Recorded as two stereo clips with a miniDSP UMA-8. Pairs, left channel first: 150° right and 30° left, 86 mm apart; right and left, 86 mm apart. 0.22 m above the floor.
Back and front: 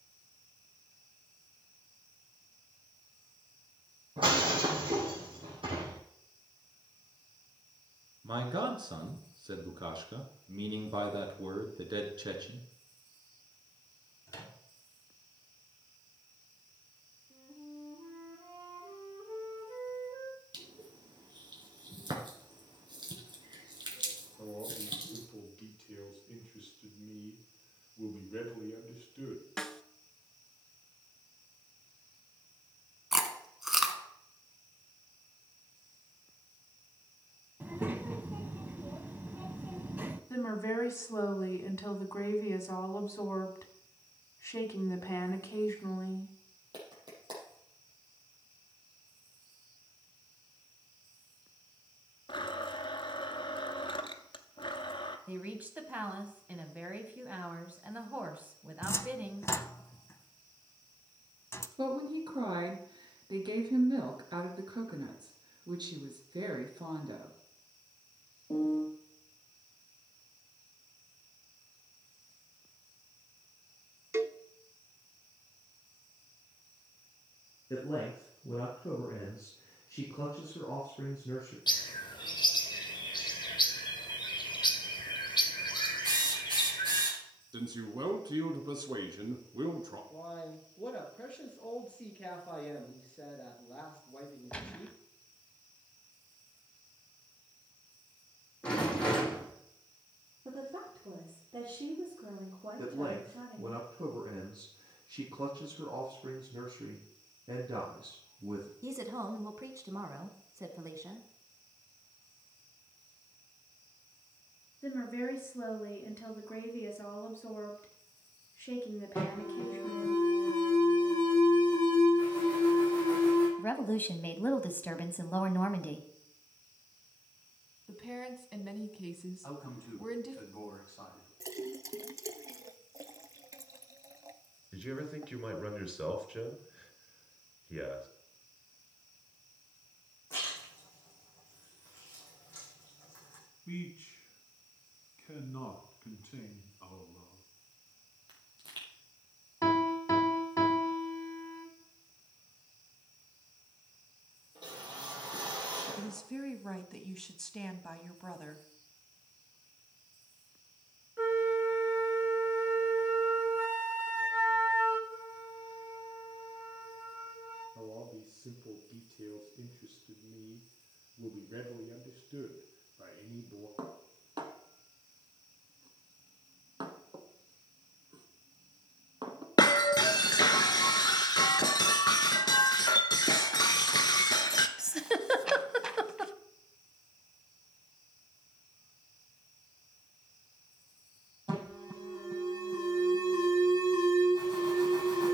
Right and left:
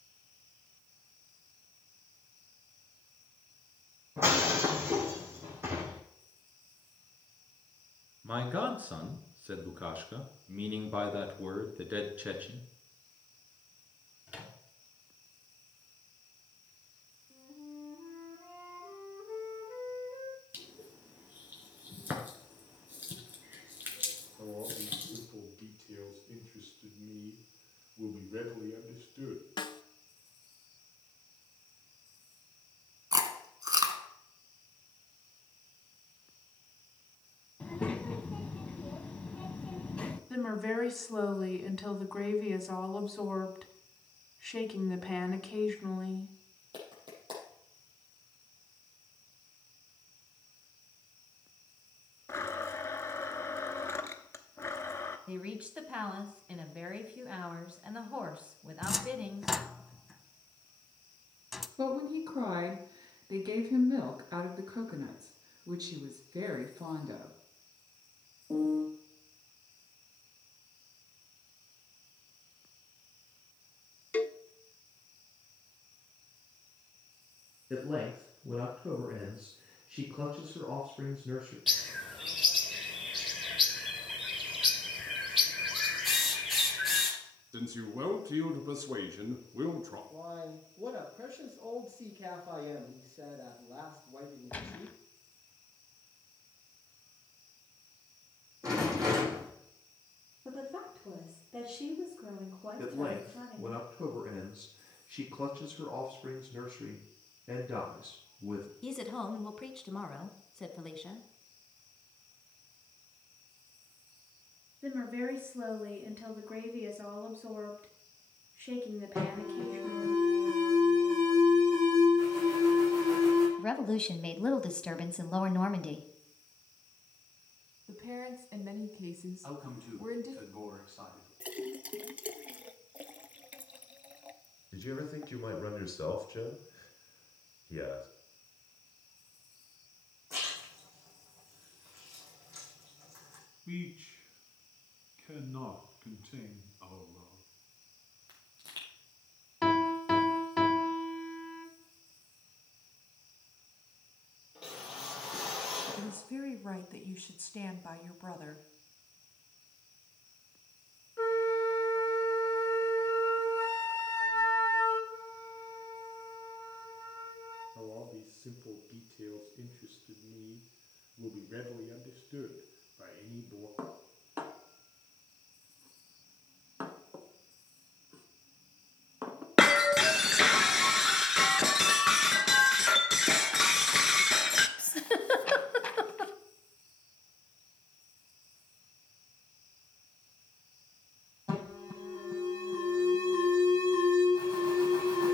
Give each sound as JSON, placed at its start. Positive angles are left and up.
{"t": 4.2, "sound": "breaking glass", "azimuth_deg": 30, "distance_m": 5.0}
{"t": 8.2, "sound": "a man speaking", "azimuth_deg": 20, "distance_m": 2.5}
{"t": 14.3, "sound": "a microwave", "azimuth_deg": 165, "distance_m": 2.0}
{"t": 17.3, "sound": "a flute", "azimuth_deg": 30, "distance_m": 4.0}
{"t": 20.5, "sound": "crushing", "azimuth_deg": 25, "distance_m": 3.0}
{"t": 24.4, "sound": "a man speaking", "azimuth_deg": 130, "distance_m": 6.5}
{"t": 29.6, "sound": "a snare drum", "azimuth_deg": -65, "distance_m": 0.6}
{"t": 33.1, "sound": "chewing", "azimuth_deg": 115, "distance_m": 1.6}
{"t": 37.6, "sound": "a child speaking", "azimuth_deg": -25, "distance_m": 0.7}
{"t": 40.3, "sound": "a woman speaking", "azimuth_deg": -175, "distance_m": 1.9}
{"t": 46.7, "sound": "a clap", "azimuth_deg": 65, "distance_m": 5.0}
{"t": 52.3, "sound": "a blender", "azimuth_deg": -150, "distance_m": 0.9}
{"t": 55.3, "sound": "a woman speaking", "azimuth_deg": 45, "distance_m": 1.6}
{"t": 58.8, "sound": "a cupboard door", "azimuth_deg": 175, "distance_m": 0.7}
{"t": 61.8, "sound": "a woman speaking", "azimuth_deg": 55, "distance_m": 2.5}
{"t": 68.5, "sound": "a piano", "azimuth_deg": 150, "distance_m": 3.0}
{"t": 74.1, "sound": "a cowbell", "azimuth_deg": -25, "distance_m": 0.6}
{"t": 77.7, "sound": "a man speaking", "azimuth_deg": 165, "distance_m": 4.5}
{"t": 81.7, "sound": "a bird", "azimuth_deg": 175, "distance_m": 2.0}
{"t": 86.0, "sound": "a drill", "azimuth_deg": 0, "distance_m": 3.0}
{"t": 87.5, "sound": "a man speaking", "azimuth_deg": 50, "distance_m": 2.0}
{"t": 90.1, "sound": "a man speaking", "azimuth_deg": 135, "distance_m": 3.5}
{"t": 94.5, "sound": "a gunshot", "azimuth_deg": -105, "distance_m": 1.1}
{"t": 98.6, "sound": "a rattle", "azimuth_deg": 135, "distance_m": 8.0}
{"t": 100.5, "sound": "a woman speaking", "azimuth_deg": 10, "distance_m": 4.5}
{"t": 102.8, "sound": "a man speaking", "azimuth_deg": 25, "distance_m": 3.0}
{"t": 108.8, "sound": "a woman speaking", "azimuth_deg": -10, "distance_m": 1.7}
{"t": 114.8, "sound": "a woman speaking", "azimuth_deg": 150, "distance_m": 3.0}
{"t": 119.2, "sound": "an alarm", "azimuth_deg": 140, "distance_m": 8.0}
{"t": 123.6, "sound": "a woman speaking", "azimuth_deg": -150, "distance_m": 1.1}
{"t": 127.9, "sound": "a woman speaking", "azimuth_deg": 115, "distance_m": 1.6}
{"t": 129.4, "sound": "a man speaking", "azimuth_deg": 150, "distance_m": 8.0}
{"t": 131.4, "sound": "a splash", "azimuth_deg": 30, "distance_m": 0.6}
{"t": 134.7, "sound": "a man speaking", "azimuth_deg": -45, "distance_m": 2.5}
{"t": 140.3, "sound": "a splash", "azimuth_deg": 145, "distance_m": 7.5}
{"t": 143.7, "sound": "a man speaking", "azimuth_deg": 155, "distance_m": 1.5}
{"t": 148.3, "sound": "a pop", "azimuth_deg": 55, "distance_m": 4.5}
{"t": 149.6, "sound": "a piano", "azimuth_deg": -175, "distance_m": 2.0}
{"t": 154.6, "sound": "a whoosh", "azimuth_deg": 5, "distance_m": 3.5}
{"t": 156.0, "sound": "a woman speaking", "azimuth_deg": -75, "distance_m": 1.2}
{"t": 161.2, "sound": "a flute", "azimuth_deg": -35, "distance_m": 1.8}
{"t": 165.1, "sound": "a flute", "azimuth_deg": 105, "distance_m": 3.0}
{"t": 167.8, "sound": "a man speaking", "azimuth_deg": 30, "distance_m": 2.0}
{"t": 173.8, "sound": "dishes clattering", "azimuth_deg": 30, "distance_m": 1.3}
{"t": 179.6, "sound": "breaking glass", "azimuth_deg": 175, "distance_m": 0.8}
{"t": 184.8, "sound": "a giggle", "azimuth_deg": -40, "distance_m": 0.6}
{"t": 191.5, "sound": "an alarm", "azimuth_deg": 45, "distance_m": 6.5}